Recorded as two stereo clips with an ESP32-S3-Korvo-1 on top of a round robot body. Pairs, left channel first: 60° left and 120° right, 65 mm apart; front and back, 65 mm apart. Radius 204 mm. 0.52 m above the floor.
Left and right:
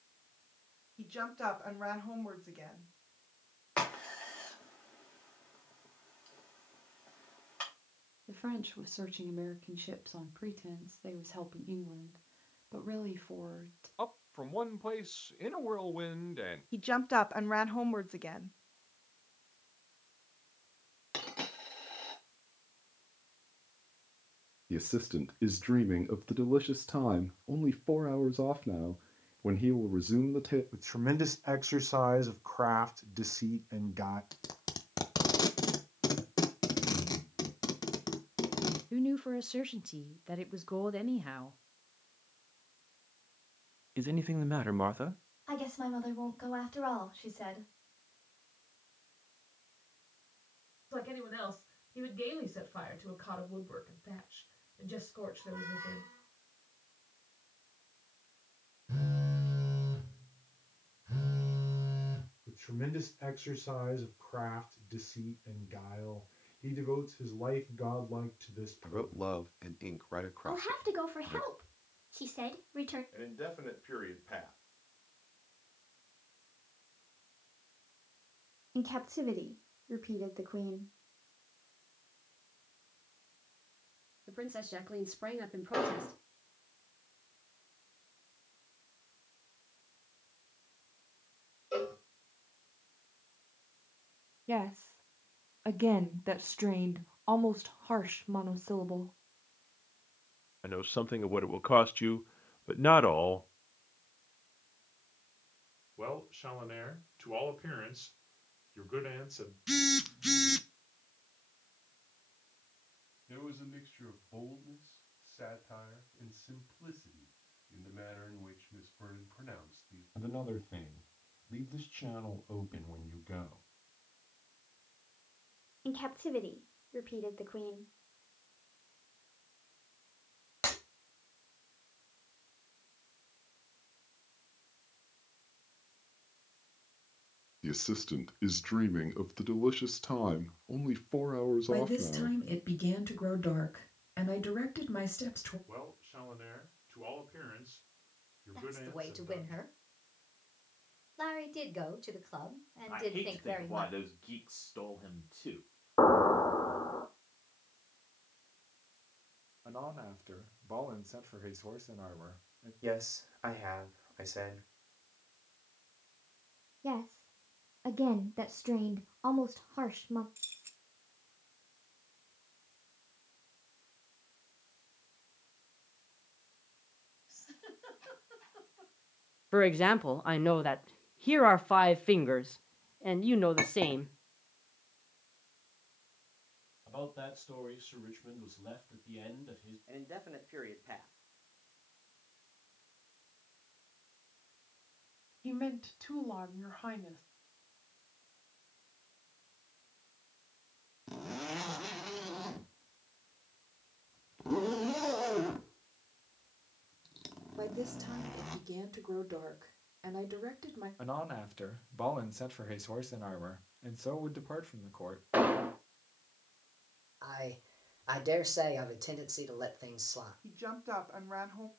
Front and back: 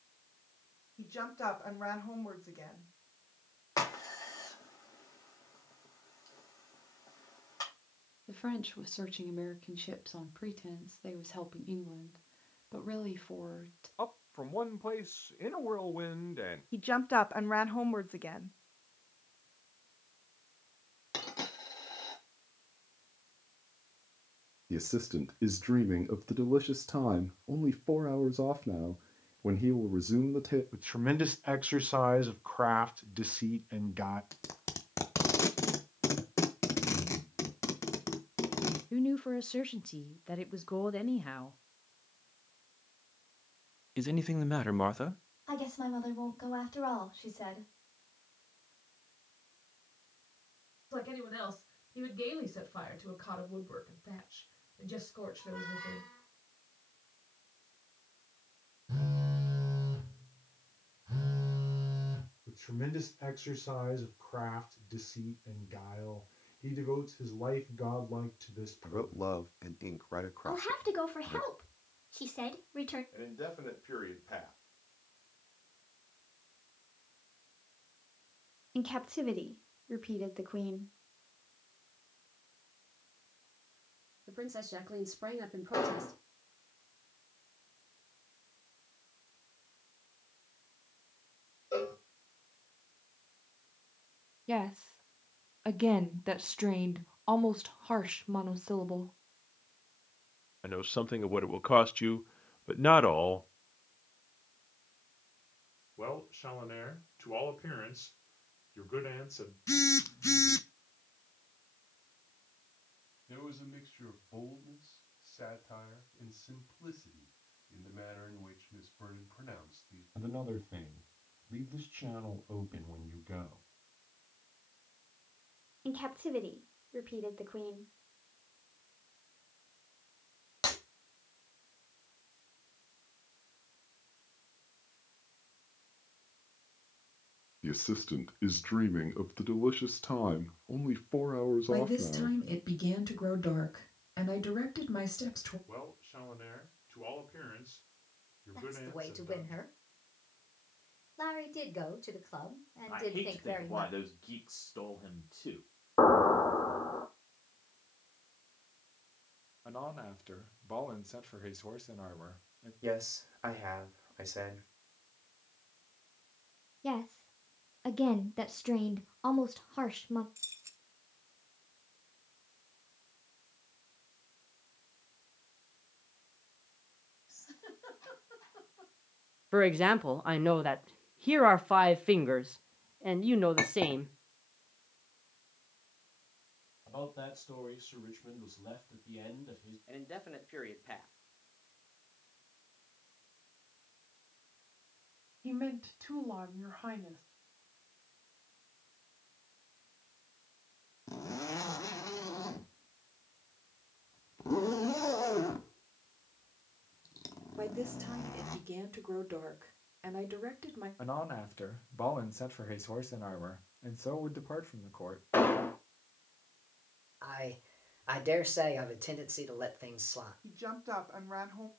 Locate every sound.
1.0 s a woman speaking: 35° right, 3.5 m
3.8 s a crack: 10° right, 3 m
8.3 s a woman speaking: 70° right, 1.6 m
14.0 s a man speaking: 15° right, 0.9 m
16.7 s a woman speaking: 10° left, 0.7 m
21.1 s a dropped coin: 15° right, 2.5 m
24.7 s a man speaking: 175° right, 1.0 m
30.7 s a man speaking: 120° right, 1.0 m
34.3 s tape being pulled: 45° left, 0.6 m
38.9 s a woman speaking: 55° right, 0.7 m
44.0 s a man speaking: 80° right, 0.7 m
45.5 s a woman speaking: 15° right, 3.5 m
50.9 s a woman speaking: 5° left, 4 m
55.4 s a squeak: 75° right, 1.7 m
58.9 s a phone buzzing: 165° right, 2 m
62.5 s a man speaking: 5° left, 4 m
68.8 s a man speaking: 10° right, 0.9 m
70.5 s a woman speaking: 65° right, 2.5 m
73.1 s a man speaking: 10° right, 3 m
78.8 s a woman speaking: 105° right, 1.6 m
84.3 s a woman speaking: 175° left, 1.2 m
85.7 s an explosion: 25° right, 2 m
91.7 s a cowbell: 35° right, 3.5 m
94.5 s a woman speaking: 120° right, 1.3 m
100.6 s a man speaking: 45° left, 0.7 m
106.0 s a man speaking: 35° right, 2.5 m
109.7 s a phone buzzing: 35° right, 0.8 m
113.3 s a man speaking: straight ahead, 3.5 m
120.2 s a man speaking: 130° left, 1.9 m
125.8 s a woman speaking: 120° left, 1.7 m
130.6 s breaking glass: straight ahead, 3.5 m
137.6 s a man speaking: 15° right, 1.2 m
141.7 s a woman speaking: 5° left, 3.5 m
145.7 s a man speaking: 50° right, 3 m
148.6 s a woman speaking: 35° right, 3 m
152.9 s a man speaking: 5° right, 1.5 m
156.0 s an explosion: 25° left, 1.5 m
159.7 s a man speaking: 85° right, 1.6 m
162.8 s a man speaking: 155° right, 2.5 m
166.8 s a woman speaking: 85° right, 1.0 m
170.4 s keys jangling: 160° right, 0.9 m
177.3 s a giggle: 25° right, 4 m
179.5 s a man speaking: 120° left, 0.9 m
183.6 s a clink: 60° right, 1.1 m
186.9 s a man speaking: 10° right, 3.5 m
189.9 s a man speaking: 75° right, 1.8 m
195.4 s a woman speaking: 135° left, 2 m
201.1 s a zipper: 30° right, 1.0 m
207.6 s a woman speaking: 130° right, 2 m
211.0 s a man speaking: 35° right, 1.8 m
215.3 s an explosion: 55° right, 1.0 m
217.2 s a man speaking: 130° right, 2.5 m
220.4 s a woman speaking: 160° right, 1.9 m